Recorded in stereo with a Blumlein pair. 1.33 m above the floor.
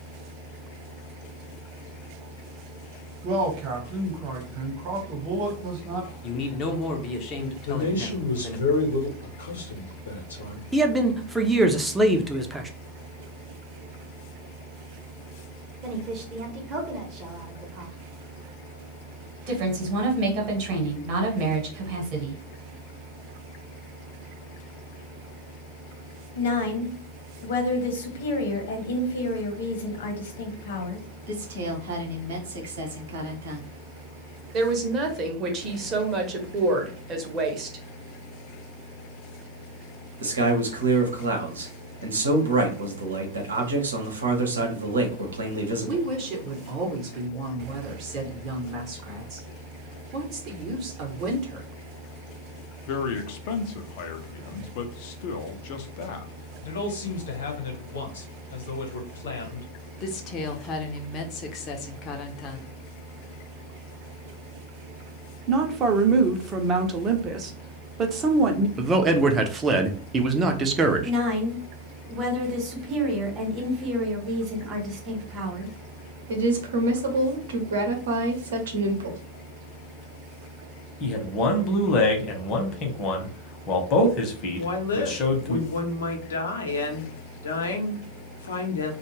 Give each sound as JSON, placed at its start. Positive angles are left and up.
{"t": 3.2, "sound": "a man speaking", "azimuth_deg": -40, "distance_m": 1.2}
{"t": 6.2, "sound": "a man speaking", "azimuth_deg": 35, "distance_m": 0.7}
{"t": 7.7, "sound": "a man speaking", "azimuth_deg": 60, "distance_m": 0.9}
{"t": 10.7, "sound": "a man speaking", "azimuth_deg": -5, "distance_m": 0.6}
{"t": 15.8, "sound": "a woman speaking", "azimuth_deg": -30, "distance_m": 0.9}
{"t": 19.5, "sound": "a woman speaking", "azimuth_deg": -45, "distance_m": 1.2}
{"t": 26.4, "sound": "a woman speaking", "azimuth_deg": 60, "distance_m": 1.1}
{"t": 31.3, "sound": "a woman speaking", "azimuth_deg": -60, "distance_m": 1.1}
{"t": 34.5, "sound": "a woman speaking", "azimuth_deg": -30, "distance_m": 0.9}
{"t": 40.2, "sound": "a man speaking", "azimuth_deg": -70, "distance_m": 1.0}
{"t": 45.9, "sound": "a woman speaking", "azimuth_deg": -40, "distance_m": 0.9}
{"t": 52.9, "sound": "a man speaking", "azimuth_deg": 45, "distance_m": 0.6}
{"t": 56.6, "sound": "a man speaking", "azimuth_deg": 60, "distance_m": 1.1}
{"t": 60.0, "sound": "a woman speaking", "azimuth_deg": 30, "distance_m": 0.7}
{"t": 65.5, "sound": "a woman speaking", "azimuth_deg": -25, "distance_m": 0.7}
{"t": 68.8, "sound": "a man speaking", "azimuth_deg": -20, "distance_m": 0.6}
{"t": 71.0, "sound": "a woman speaking", "azimuth_deg": -30, "distance_m": 1.2}
{"t": 76.3, "sound": "a woman speaking", "azimuth_deg": -60, "distance_m": 0.9}
{"t": 81.0, "sound": "a man speaking", "azimuth_deg": 35, "distance_m": 0.9}
{"t": 84.6, "sound": "a woman speaking", "azimuth_deg": 65, "distance_m": 0.8}